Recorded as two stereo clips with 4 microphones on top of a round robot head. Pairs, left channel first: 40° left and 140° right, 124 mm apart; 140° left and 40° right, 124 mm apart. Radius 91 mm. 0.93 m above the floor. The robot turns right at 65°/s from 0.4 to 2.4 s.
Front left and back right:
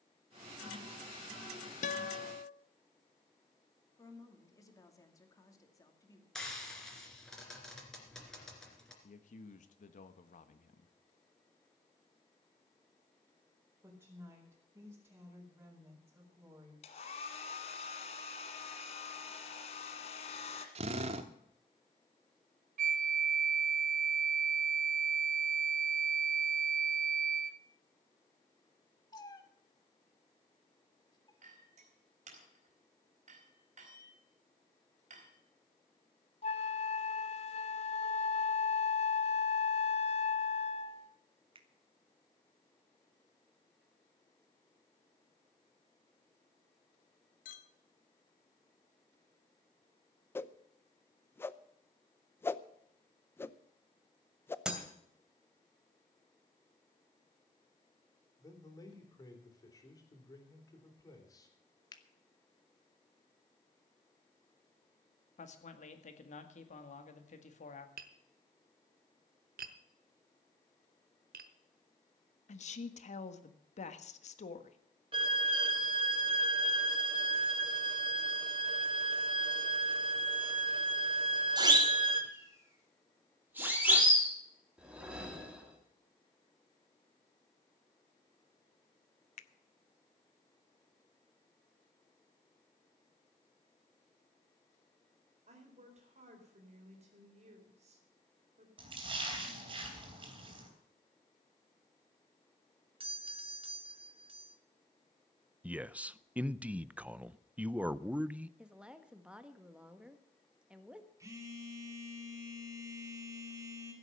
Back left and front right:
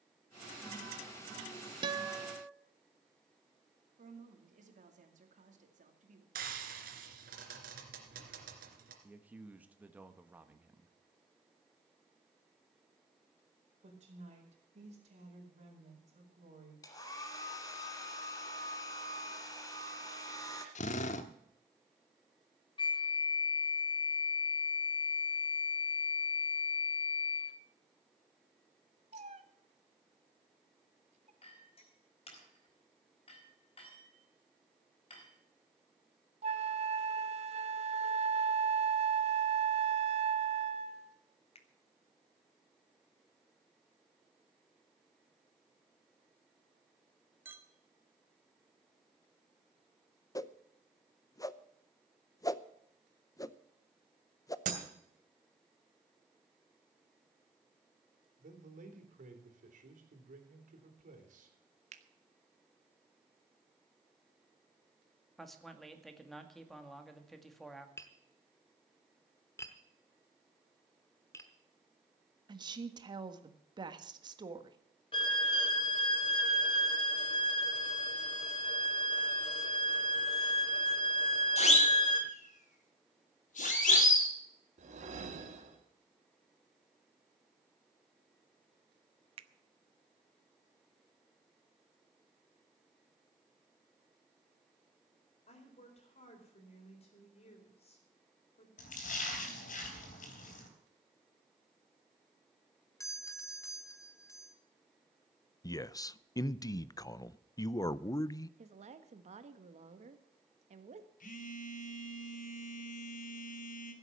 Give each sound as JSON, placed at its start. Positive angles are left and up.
{"t": 1.8, "sound": "a guitar", "azimuth_deg": 15, "distance_m": 0.7}
{"t": 4.0, "sound": "a woman speaking", "azimuth_deg": -25, "distance_m": 2.5}
{"t": 6.3, "sound": "frying", "azimuth_deg": -50, "distance_m": 3.0}
{"t": 9.0, "sound": "a man speaking", "azimuth_deg": 40, "distance_m": 1.1}
{"t": 13.8, "sound": "a woman speaking", "azimuth_deg": -70, "distance_m": 4.5}
{"t": 16.8, "sound": "a hair dryer", "azimuth_deg": 80, "distance_m": 1.5}
{"t": 20.8, "sound": "a drill", "azimuth_deg": 175, "distance_m": 1.1}
{"t": 22.8, "sound": "a flute", "azimuth_deg": -165, "distance_m": 0.6}
{"t": 29.1, "sound": "a cat meowing", "azimuth_deg": -15, "distance_m": 0.9}
{"t": 31.4, "sound": "a clink", "azimuth_deg": -170, "distance_m": 4.0}
{"t": 36.4, "sound": "a flute", "azimuth_deg": 0, "distance_m": 0.9}
{"t": 41.5, "sound": "a finger snap", "azimuth_deg": 175, "distance_m": 1.6}
{"t": 47.5, "sound": "a clink", "azimuth_deg": 35, "distance_m": 1.2}
{"t": 50.4, "sound": "a whoosh", "azimuth_deg": 100, "distance_m": 0.7}
{"t": 54.6, "sound": "breaking glass", "azimuth_deg": -60, "distance_m": 2.5}
{"t": 58.4, "sound": "a man speaking", "azimuth_deg": -25, "distance_m": 3.5}
{"t": 61.9, "sound": "a finger snap", "azimuth_deg": -20, "distance_m": 1.3}
{"t": 65.4, "sound": "a man speaking", "azimuth_deg": 55, "distance_m": 2.0}
{"t": 68.0, "sound": "tapping", "azimuth_deg": -150, "distance_m": 0.8}
{"t": 72.5, "sound": "a woman speaking", "azimuth_deg": 15, "distance_m": 1.4}
{"t": 75.1, "sound": "a violin", "azimuth_deg": 180, "distance_m": 0.7}
{"t": 81.6, "sound": "a siren", "azimuth_deg": 165, "distance_m": 3.0}
{"t": 84.8, "sound": "a whoosh", "azimuth_deg": -60, "distance_m": 2.5}
{"t": 89.4, "sound": "a finger snap", "azimuth_deg": 10, "distance_m": 0.8}
{"t": 95.5, "sound": "a woman speaking", "azimuth_deg": 180, "distance_m": 4.0}
{"t": 98.8, "sound": "a splash", "azimuth_deg": 165, "distance_m": 4.0}
{"t": 103.0, "sound": "a doorbell", "azimuth_deg": -160, "distance_m": 1.2}
{"t": 105.6, "sound": "a man speaking", "azimuth_deg": 150, "distance_m": 0.5}
{"t": 108.6, "sound": "a woman speaking", "azimuth_deg": -60, "distance_m": 1.5}
{"t": 111.2, "sound": "a phone buzzing", "azimuth_deg": 150, "distance_m": 2.5}